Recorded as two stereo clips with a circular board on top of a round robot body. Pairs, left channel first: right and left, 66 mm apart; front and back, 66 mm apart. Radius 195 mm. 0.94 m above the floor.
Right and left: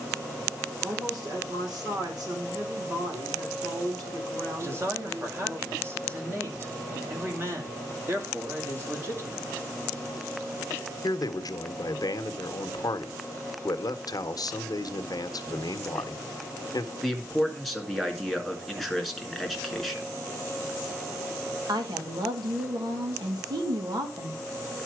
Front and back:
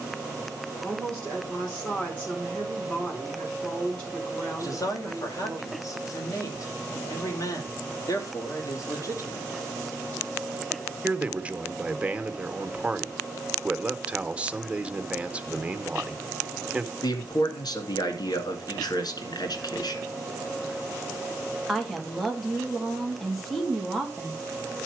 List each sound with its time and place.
0.8 s a woman speaking: 70° left, 4.5 m
4.6 s a man speaking: 40° left, 2.5 m
11.0 s a man speaking: 105° right, 1.0 m
17.0 s a man speaking: 5° left, 2 m
21.7 s a woman speaking: 90° left, 2.5 m